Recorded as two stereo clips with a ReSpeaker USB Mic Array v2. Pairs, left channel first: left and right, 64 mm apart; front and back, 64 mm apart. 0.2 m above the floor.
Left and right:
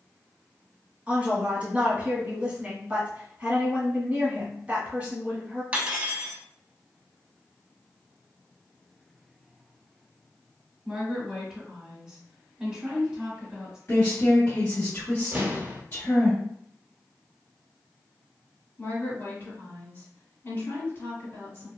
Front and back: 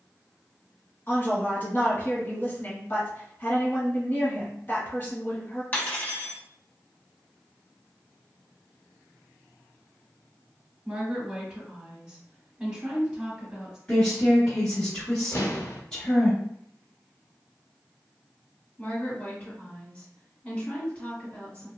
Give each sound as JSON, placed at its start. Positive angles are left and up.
{"t": 1.1, "sound": "a woman speaking", "azimuth_deg": -35, "distance_m": 1.3}
{"t": 5.7, "sound": "cutlery clinking", "azimuth_deg": -40, "distance_m": 0.7}
{"t": 10.8, "sound": "a woman speaking", "azimuth_deg": -135, "distance_m": 1.0}
{"t": 13.9, "sound": "a woman speaking", "azimuth_deg": 65, "distance_m": 1.2}
{"t": 15.3, "sound": "an explosion", "azimuth_deg": -25, "distance_m": 0.9}
{"t": 18.8, "sound": "a woman speaking", "azimuth_deg": 55, "distance_m": 1.7}